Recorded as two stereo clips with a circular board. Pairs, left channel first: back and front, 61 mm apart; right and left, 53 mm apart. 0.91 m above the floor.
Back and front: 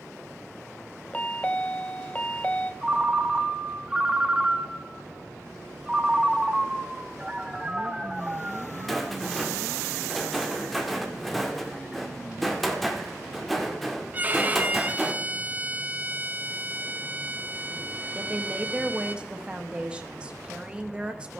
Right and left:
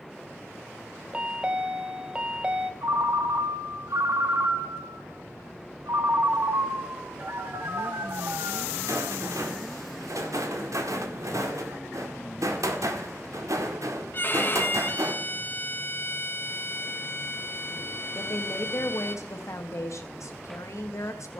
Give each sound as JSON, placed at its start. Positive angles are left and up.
{"t": 1.1, "sound": "a chime", "azimuth_deg": 140, "distance_m": 0.6}
{"t": 2.8, "sound": "a ringtone", "azimuth_deg": 80, "distance_m": 1.2}
{"t": 8.9, "sound": "a rattle", "azimuth_deg": 90, "distance_m": 1.6}
{"t": 14.1, "sound": "a violin", "azimuth_deg": -55, "distance_m": 0.9}
{"t": 18.1, "sound": "a woman speaking", "azimuth_deg": -75, "distance_m": 0.9}